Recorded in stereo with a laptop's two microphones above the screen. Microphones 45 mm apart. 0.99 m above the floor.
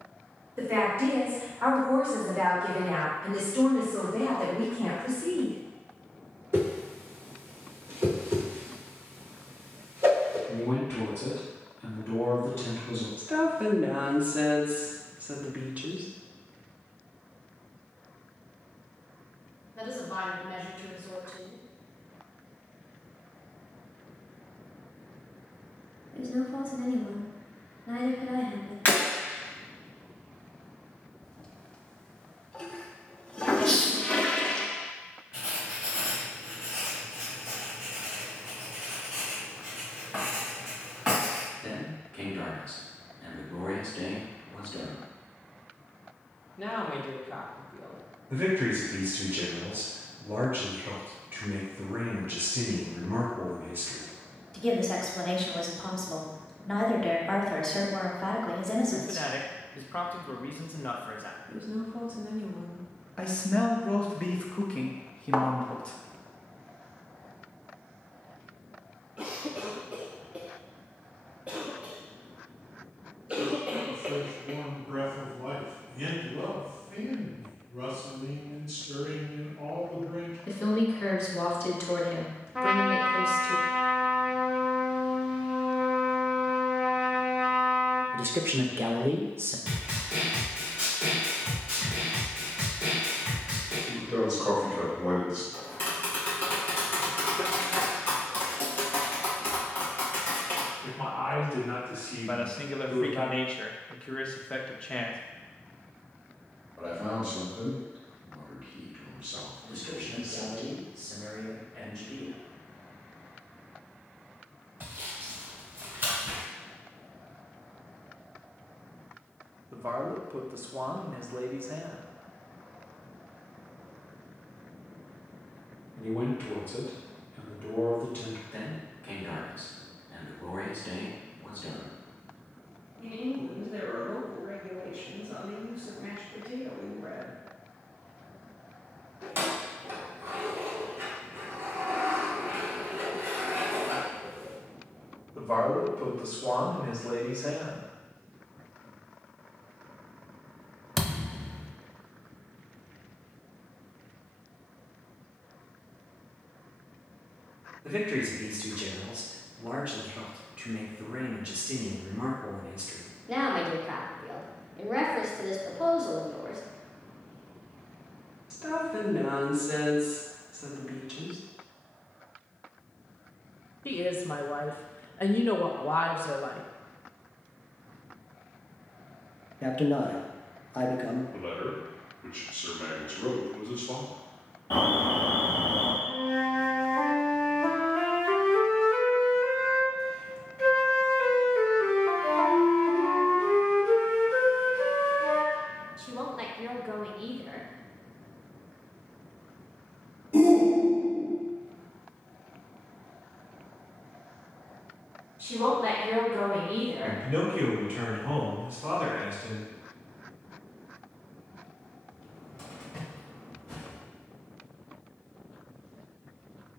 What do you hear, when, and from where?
0.6 s a woman speaking: 60° right (ahead or behind), 1.7 m; by 5.6 s 25° left (ahead or behind), 2 m
6.5 s a whoosh: 65° right (ahead or behind), 0.9 m
10.5 s a man speaking: 60° left (ahead or behind), 1.5 m
13.2 s a woman speaking: 30° right (ahead or behind), 0.7 m
19.8 s a woman speaking: 70° left (ahead or behind), 2.0 m
26.1 s a woman speaking: 50° left (ahead or behind), 1.0 m
28.9 s breaking glass: 45° left (ahead or behind), 1.4 m
31.2 s a toilet flushing: 20° left (ahead or behind), 0.5 m
33.6 s a hiss: 10° left (ahead or behind), 1.0 m
35.3 s writing: 15° right (ahead or behind), 1.9 m
41.6 s a man speaking: 25° left (ahead or behind), 1.7 m
46.6 s a woman speaking: 20° left (ahead or behind), 0.8 m
48.3 s a man speaking: 50° right (ahead or behind), 1.5 m
54.5 s a woman speaking: 15° left (ahead or behind), 1.2 m
58.9 s a man speaking: 45° left (ahead or behind), 0.6 m
61.5 s a woman speaking: 35° right (ahead or behind), 0.7 m
63.2 s a man speaking: 25° left (ahead or behind), 0.6 m
65.3 s a thud: 20° right (ahead or behind), 0.5 m
69.2 s a cough: 25° right (ahead or behind), 0.6 m
73.9 s a man speaking: centre (ahead or behind), 1.6 m
80.5 s a woman speaking: 60° left (ahead or behind), 1.5 m
82.5 s a trumpet: 10° right (ahead or behind), 0.6 m
88.1 s a man speaking: 60° right (ahead or behind), 0.6 m
89.7 s a snare drum: 20° right (ahead or behind), 1.2 m
93.9 s a man speaking: 15° right (ahead or behind), 1.9 m
95.5 s tapping: 50° left (ahead or behind), 0.9 m
100.8 s a man speaking: 45° left (ahead or behind), 2.0 m
102.3 s a man speaking: 25° left (ahead or behind), 0.6 m
106.8 s a man speaking: 20° right (ahead or behind), 2.0 m
109.6 s a man speaking: 10° left (ahead or behind), 1.4 m
114.8 s sawing: 50° right (ahead or behind), 1.7 m
119.7 s a man speaking: 55° right (ahead or behind), 0.5 m
126.0 s a man speaking: 45° left (ahead or behind), 1.3 m
128.5 s a man speaking: 50° left (ahead or behind), 1.8 m
133.0 s a woman speaking: 25° right (ahead or behind), 1.3 m
139.2 s keys jangling: 55° right (ahead or behind), 0.9 m
145.3 s a man speaking: 35° left (ahead or behind), 1.8 m
151.0 s a thud: centre (ahead or behind), 0.9 m
157.8 s a man speaking: 25° right (ahead or behind), 1.0 m
163.3 s a woman speaking: 15° right (ahead or behind), 0.8 m
168.5 s a woman speaking: 10° right (ahead or behind), 1.0 m
173.8 s a woman speaking: 50° left (ahead or behind), 0.5 m
179.6 s a man speaking: 40° left (ahead or behind), 0.7 m
181.3 s a man speaking: 35° left (ahead or behind), 1.1 m
184.7 s an alarm: 75° left (ahead or behind), 1.4 m
186.0 s a flute: 20° left (ahead or behind), 1.0 m
192.2 s a flute: 20° left (ahead or behind), 1.8 m
196.0 s a woman speaking: 15° right (ahead or behind), 0.6 m
200.3 s a shout: 45° right (ahead or behind), 1.9 m
205.4 s a woman speaking: 60° right (ahead or behind), 1.9 m
207.0 s a man speaking: 35° right (ahead or behind), 1.7 m
212.1 s a cupboard door: 20° left (ahead or behind), 1.5 m